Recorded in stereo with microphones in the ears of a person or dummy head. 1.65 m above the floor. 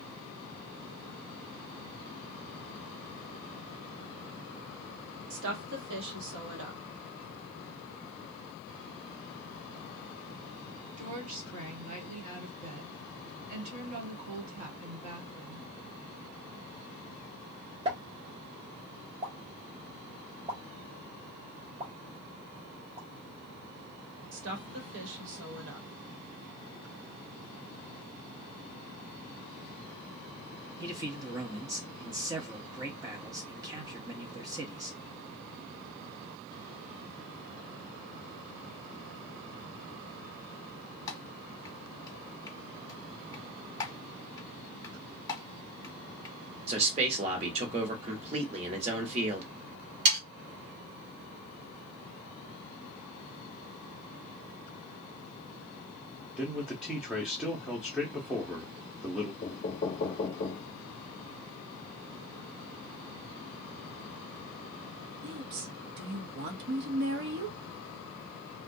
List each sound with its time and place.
5.3 s a woman speaking: 65° right (ahead or behind), 1.1 m
11.0 s a woman speaking: 45° right (ahead or behind), 1.5 m
17.9 s a pop: 25° right (ahead or behind), 0.7 m
24.3 s a woman speaking: 70° right (ahead or behind), 1.1 m
30.8 s a man speaking: 20° right (ahead or behind), 0.6 m
41.1 s typing on a keyboard: 15° left (ahead or behind), 0.7 m
46.7 s a man speaking: 40° right (ahead or behind), 1.1 m
50.0 s sawing: 50° right (ahead or behind), 1.5 m
56.4 s a man speaking: centre (ahead or behind), 0.6 m
59.4 s knocking: 35° left (ahead or behind), 0.6 m
65.2 s a woman speaking: 55° right (ahead or behind), 0.7 m